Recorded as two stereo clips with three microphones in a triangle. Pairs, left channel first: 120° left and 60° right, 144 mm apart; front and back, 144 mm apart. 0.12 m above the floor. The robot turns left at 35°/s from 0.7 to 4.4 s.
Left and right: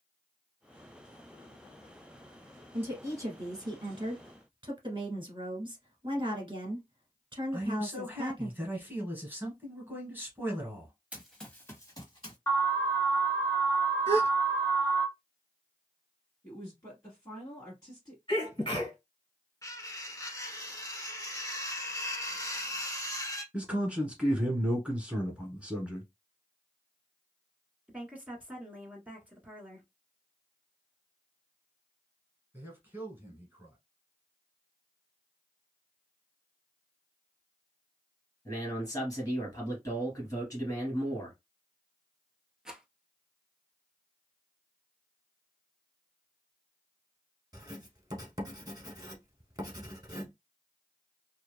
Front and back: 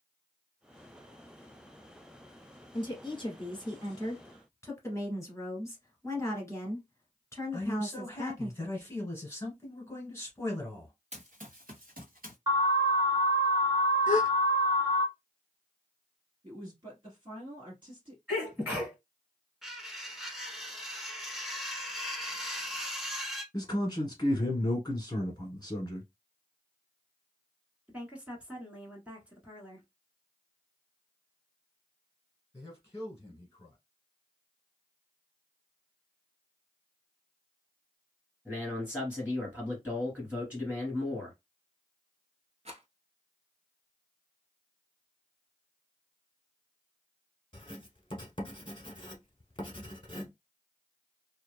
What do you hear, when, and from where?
2.7 s a woman speaking: 5° left, 1.2 m; by 8.5 s 55° right, 1.2 m
7.5 s a man speaking: 20° right, 1.5 m
11.1 s running footsteps: 140° right, 1.1 m; by 12.4 s 170° left, 1.6 m
12.5 s an alarm: 175° left, 1.0 m
14.1 s a gasp: 20° right, 0.5 m
16.4 s a woman speaking: 155° left, 1.3 m
18.3 s a sneeze: 115° left, 2 m
19.6 s cutlery clinking: 95° left, 0.7 m
23.5 s a man speaking: 15° left, 1.1 m
27.9 s a woman speaking: 115° right, 1.0 m
32.5 s a man speaking: 10° right, 1.5 m
38.5 s a man speaking: 115° left, 1.8 m
42.6 s a rattle: 145° right, 0.6 m
47.5 s writing: 15° right, 0.9 m